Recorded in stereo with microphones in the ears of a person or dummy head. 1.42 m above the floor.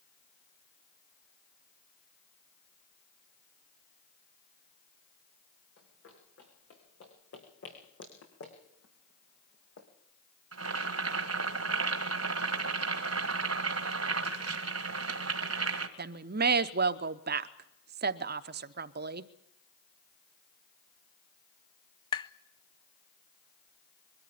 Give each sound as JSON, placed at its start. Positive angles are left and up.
{"t": 5.8, "sound": "running footsteps", "side_deg": 75, "distance_m": 7.5}
{"t": 10.5, "sound": "boiling", "side_deg": -80, "distance_m": 1.5}
{"t": 16.0, "sound": "a woman speaking", "side_deg": -55, "distance_m": 0.8}
{"t": 22.1, "sound": "tapping", "side_deg": 25, "distance_m": 0.6}